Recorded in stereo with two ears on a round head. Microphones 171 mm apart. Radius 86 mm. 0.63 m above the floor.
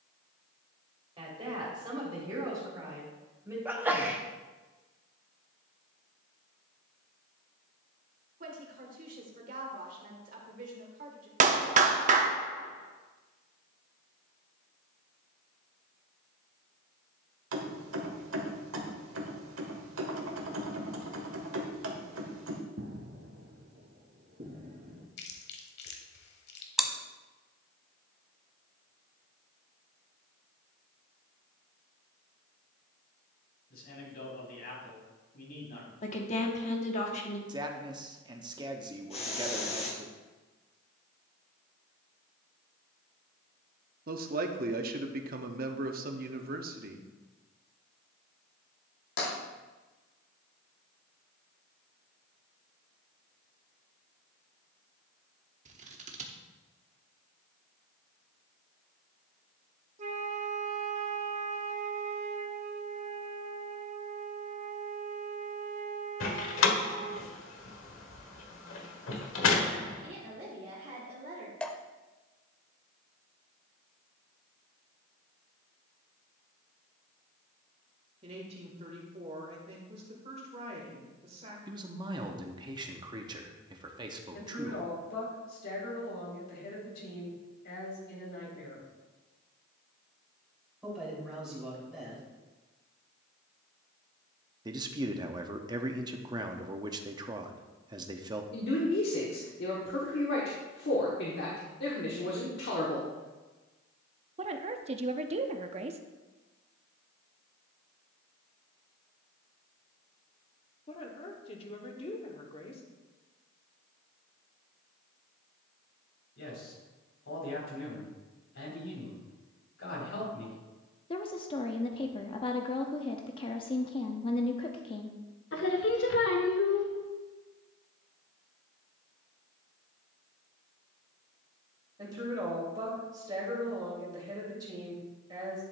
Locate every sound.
1.2 s a woman speaking: 30° right (ahead or behind), 3.5 m; by 3.5 s 15° right (ahead or behind), 4.5 m
3.6 s a sneeze: 10° right (ahead or behind), 0.9 m
8.4 s a woman speaking: 45° right (ahead or behind), 1.7 m
11.4 s a clap: 40° right (ahead or behind), 0.8 m
17.5 s keys jangling: 75° right (ahead or behind), 1.3 m
22.8 s footsteps: 65° right (ahead or behind), 1.4 m; by 25.1 s 35° right (ahead or behind), 3 m
25.2 s chewing: 55° left (ahead or behind), 1.2 m
26.8 s chewing: 5° right (ahead or behind), 0.9 m
33.7 s a man speaking: 55° left (ahead or behind), 3.5 m
36.0 s a woman speaking: 40° left (ahead or behind), 1.3 m
37.5 s a man speaking: 25° right (ahead or behind), 0.9 m
39.1 s a hiss: 35° left (ahead or behind), 2.5 m
44.1 s a man speaking: 50° right (ahead or behind), 0.8 m
49.2 s tapping: 70° left (ahead or behind), 4 m
55.6 s scissors: 40° right (ahead or behind), 1.0 m
60.0 s a flute: 35° right (ahead or behind), 0.6 m
66.2 s a door slam: 80° left, 1.4 m
70.0 s a woman speaking: 30° right (ahead or behind), 1.6 m
71.6 s dripping: 5° left (ahead or behind), 0.6 m
78.2 s a woman speaking: 30° right (ahead or behind), 2.0 m
81.7 s a man speaking: 20° right (ahead or behind), 0.8 m
84.3 s a woman speaking: 60° left (ahead or behind), 4 m
90.8 s a man speaking: 5° right (ahead or behind), 3 m
94.7 s a man speaking: 20° right (ahead or behind), 0.7 m
98.5 s a man speaking: 60° left (ahead or behind), 1.3 m
104.4 s a woman speaking: 35° right (ahead or behind), 0.6 m
110.9 s a woman speaking: 30° left (ahead or behind), 1.2 m
116.4 s a man speaking: 75° left (ahead or behind), 4 m
121.1 s a woman speaking: 30° left (ahead or behind), 0.6 m
125.5 s singing: 60° left (ahead or behind), 0.9 m
132.0 s a woman speaking: 20° right (ahead or behind), 3 m